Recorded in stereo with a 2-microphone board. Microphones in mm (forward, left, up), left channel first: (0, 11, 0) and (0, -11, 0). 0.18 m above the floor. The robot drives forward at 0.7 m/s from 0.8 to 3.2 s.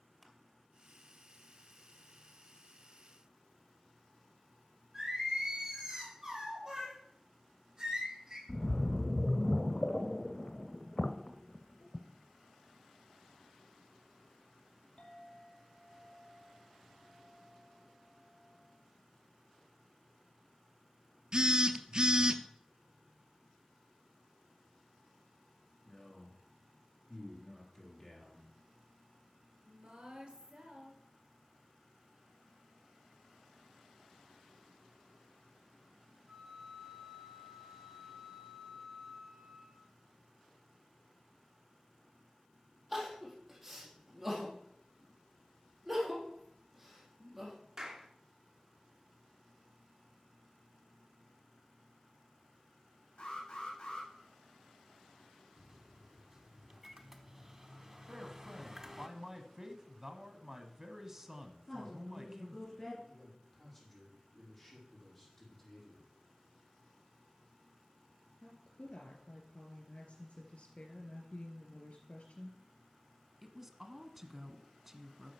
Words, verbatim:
Faith, thou art my very son, for oh, whom I came. Go to bed. A passenger in the ship with us to Batavia. How could I? Cried Polly in accents of despair, not heeding the miller's question. It was odd to go to your brother.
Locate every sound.
0.2 s crushing: 5° left (ahead or behind), 2 m
4.9 s singing: 25° right (ahead or behind), 6 m
8.5 s a splash: 50° left (ahead or behind), 1.0 m
15.0 s a clink: 35° left (ahead or behind), 2 m
21.3 s a phone buzzing: 40° right (ahead or behind), 0.7 m
25.9 s a man speaking: 25° left (ahead or behind), 3.5 m
29.6 s a woman speaking: 50° right (ahead or behind), 3 m
36.3 s a flute: 25° right (ahead or behind), 7.5 m
42.9 s crying: 10° right (ahead or behind), 4 m
47.8 s a clap: 30° right (ahead or behind), 1.9 m
53.2 s an alarm: 60° left (ahead or behind), 5 m
55.6 s a microwave: 20° right (ahead or behind), 0.9 m
58.1 s a man speaking: 20° right (ahead or behind), 1.2 m
61.7 s a woman speaking: 30° left (ahead or behind), 3 m
63.1 s a man speaking: 15° left (ahead or behind), 6 m
68.4 s a woman speaking: 65° left (ahead or behind), 3.5 m
73.4 s a woman speaking: 15° right (ahead or behind), 1.1 m